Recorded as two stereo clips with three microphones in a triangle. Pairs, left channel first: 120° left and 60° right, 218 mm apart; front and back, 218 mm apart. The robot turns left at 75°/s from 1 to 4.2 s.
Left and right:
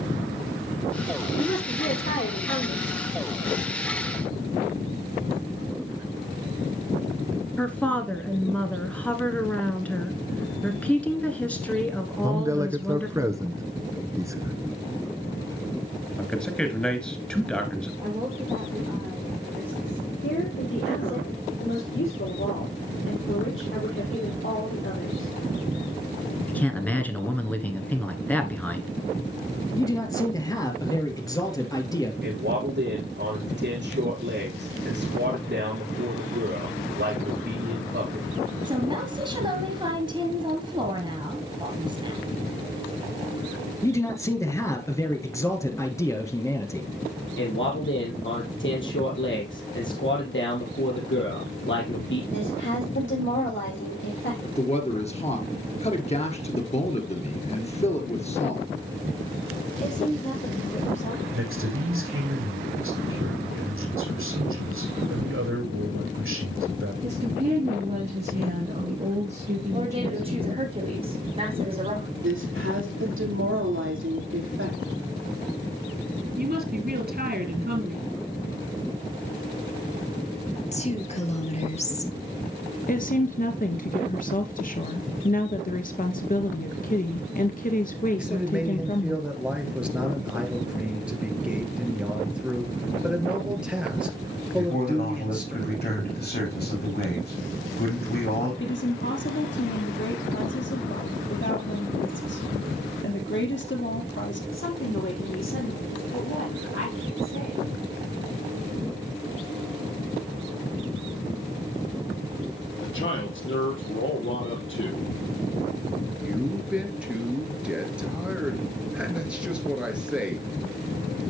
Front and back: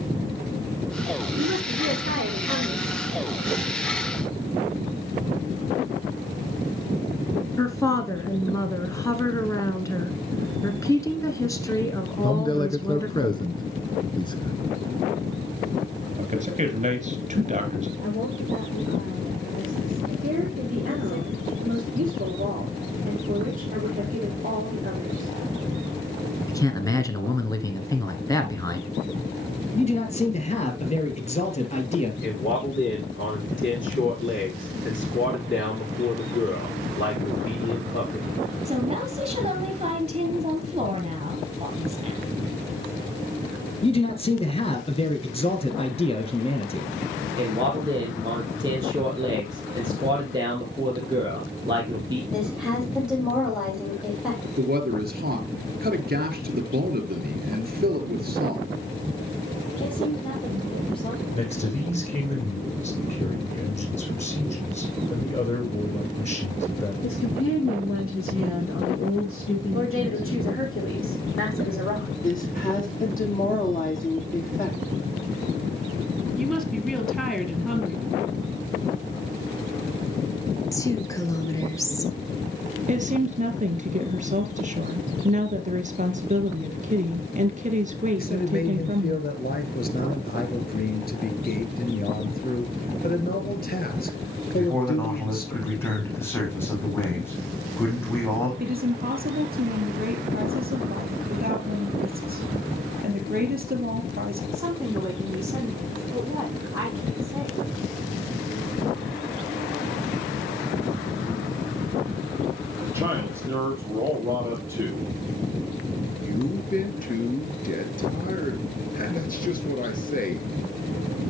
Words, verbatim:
Her father and mother hovered around her, repeating the history of all those delegates are present, he said. On consecutive nights, two doctors. I won't keep that in mind. Here is the exit, most useful of all, and for which I would have given all the others. I can't imagine a woman leaving a thing like that behind. You do not seem to have a very exalted idea. It wobbled in on its ten short legs and squatted down before the girl like an obedient puppet. So Mousy shall only find tins on the floor now, honest man. You do not seem to have a very exalted idea of humanity. It wobbled in on its ten short legs and squatted down before the girl like an obedient. This has the demoralizing effect. The weather is hot. Cut a gash to the bone of the meat and fill it with salt. Next to these came the needles, carrying engines for sieges, and the other warlike machines of battle. His companion laid his hand on the old stooping. Lord David would choose a Hercules, massive as a rock. This has a demoralizing effect. You must be real tired and hungry. Two kilometers. It seemed nothing to get herself to shore, now that the responsibility of Kitty and Kitty's weight were taken from her. Feel that life was not an idle dream to be gaped and yawned through, but a noble task. Before the Nautilus could return to the surface of the waves, couldn't we all? It is impossible to win the great prizes of life without running risks. And the greatest of all prizes. Something awakened me suddenly. But what? I can't say. The giant's nerves were all wrought up too. You've been too dead tired. And that's just what I say.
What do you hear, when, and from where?
1.4 s a woman speaking: 150° right, 6 m; by 2.9 s 95° left, 6 m
7.6 s a woman speaking: 45° left, 1.3 m
12.2 s a man speaking: 10° right, 1.2 m
16.2 s a man speaking: 155° right, 2 m
18.0 s a woman speaking: 20° left, 5 m
20.2 s a woman speaking: 130° left, 4 m
26.5 s a man speaking: 50° left, 1.3 m
29.8 s a man speaking: 50° left, 2.5 m
32.2 s a man speaking: 25° right, 5 m
38.6 s a woman speaking: 125° right, 1.7 m
43.8 s a man speaking: 50° left, 1.8 m
47.4 s a man speaking: 110° left, 3 m
52.3 s a woman speaking: 95° left, 6 m
54.4 s a man speaking: 170° left, 1.8 m
59.8 s a woman speaking: 65° left, 4.5 m
61.3 s a man speaking: 55° right, 4.5 m
67.0 s a woman speaking: straight ahead, 5 m
69.7 s a woman speaking: straight ahead, 6 m
72.2 s a woman speaking: 50° right, 4 m
76.4 s a woman speaking: 90° right, 2.5 m
80.7 s a woman speaking: 70° left, 1.8 m
82.9 s a woman speaking: 145° left, 1.4 m
88.2 s a man speaking: 25° left, 1.8 m
94.5 s a man speaking: 80° left, 6.5 m
98.6 s a woman speaking: 140° left, 2.5 m
104.5 s a woman speaking: 100° left, 5.5 m
112.8 s a man speaking: 100° left, 4 m
116.2 s a man speaking: 25° left, 2 m